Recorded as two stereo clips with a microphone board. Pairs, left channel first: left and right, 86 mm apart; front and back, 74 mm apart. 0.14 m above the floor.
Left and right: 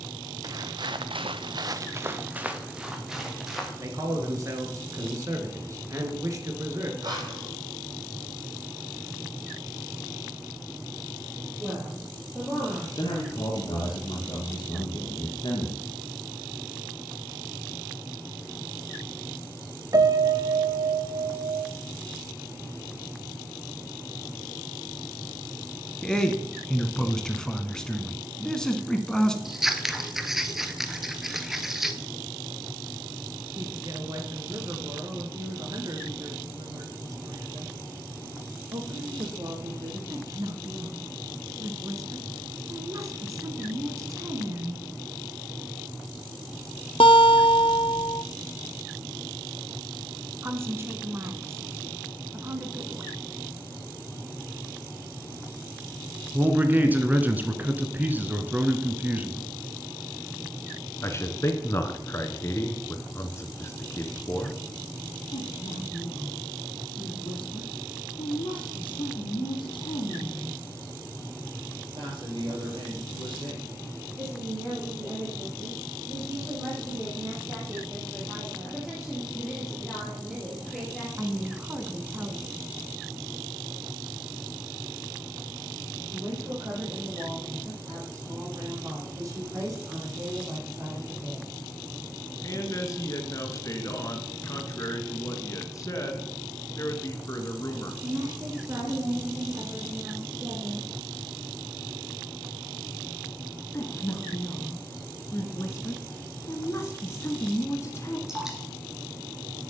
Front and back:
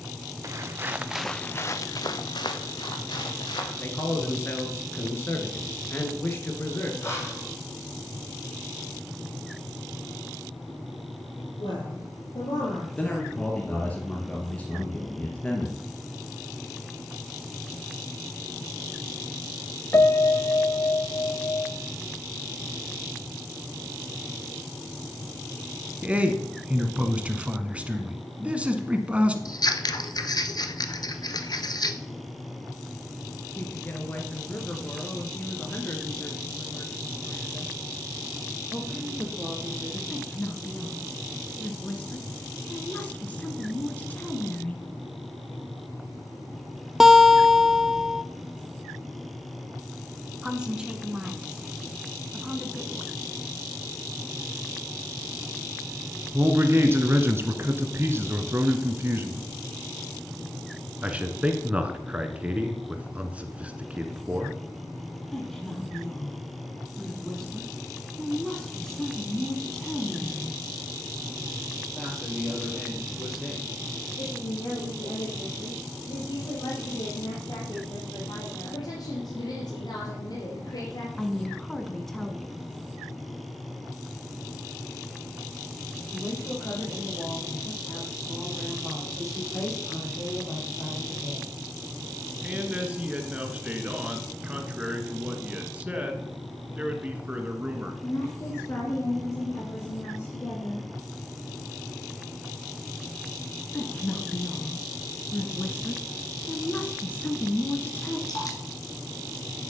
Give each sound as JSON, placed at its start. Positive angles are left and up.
{"t": 0.4, "sound": "footsteps", "azimuth_deg": -135, "distance_m": 1.4}
{"t": 3.8, "sound": "a man speaking", "azimuth_deg": -50, "distance_m": 2.5}
{"t": 7.0, "sound": "breathing", "azimuth_deg": -55, "distance_m": 3.0}
{"t": 11.6, "sound": "a woman speaking", "azimuth_deg": -5, "distance_m": 4.0}
{"t": 13.0, "sound": "a man speaking", "azimuth_deg": 70, "distance_m": 2.5}
{"t": 19.9, "sound": "a piano", "azimuth_deg": -50, "distance_m": 0.8}
{"t": 26.0, "sound": "a man speaking", "azimuth_deg": 160, "distance_m": 1.1}
{"t": 29.4, "sound": "scissors", "azimuth_deg": -5, "distance_m": 0.9}
{"t": 33.5, "sound": "a woman speaking", "azimuth_deg": -55, "distance_m": 2.5}
{"t": 38.7, "sound": "a woman speaking", "azimuth_deg": -95, "distance_m": 3.5}
{"t": 40.1, "sound": "a woman speaking", "azimuth_deg": -60, "distance_m": 1.8}
{"t": 47.0, "sound": "a guitar", "azimuth_deg": 95, "distance_m": 0.6}
{"t": 50.4, "sound": "a woman speaking", "azimuth_deg": -115, "distance_m": 1.3}
{"t": 56.3, "sound": "a man speaking", "azimuth_deg": -150, "distance_m": 1.5}
{"t": 61.0, "sound": "a man speaking", "azimuth_deg": 120, "distance_m": 1.4}
{"t": 65.3, "sound": "a woman speaking", "azimuth_deg": 80, "distance_m": 4.0}
{"t": 72.0, "sound": "a man speaking", "azimuth_deg": -85, "distance_m": 4.5}
{"t": 74.2, "sound": "a woman speaking", "azimuth_deg": -25, "distance_m": 3.5}
{"t": 78.6, "sound": "a woman speaking", "azimuth_deg": -5, "distance_m": 3.0}
{"t": 81.2, "sound": "a woman speaking", "azimuth_deg": -80, "distance_m": 1.4}
{"t": 86.1, "sound": "a woman speaking", "azimuth_deg": -40, "distance_m": 5.5}
{"t": 92.4, "sound": "a man speaking", "azimuth_deg": 120, "distance_m": 1.8}
{"t": 98.0, "sound": "a woman speaking", "azimuth_deg": -40, "distance_m": 2.0}
{"t": 103.7, "sound": "a woman speaking", "azimuth_deg": 50, "distance_m": 1.4}
{"t": 108.3, "sound": "dripping", "azimuth_deg": -5, "distance_m": 3.0}